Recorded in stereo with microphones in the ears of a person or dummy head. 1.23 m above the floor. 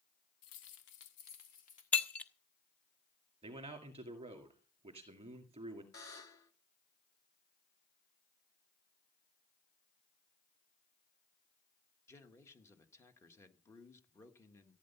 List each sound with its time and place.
0.4 s keys jangling: 75° left (ahead or behind), 1.5 m; by 1.8 s 35° left (ahead or behind), 2.5 m
1.9 s breaking glass: 10° left (ahead or behind), 1.0 m
3.4 s a man speaking: 30° right (ahead or behind), 2.5 m
5.9 s a buzzer: 20° left (ahead or behind), 1.0 m
12.1 s a man speaking: 15° left (ahead or behind), 1.5 m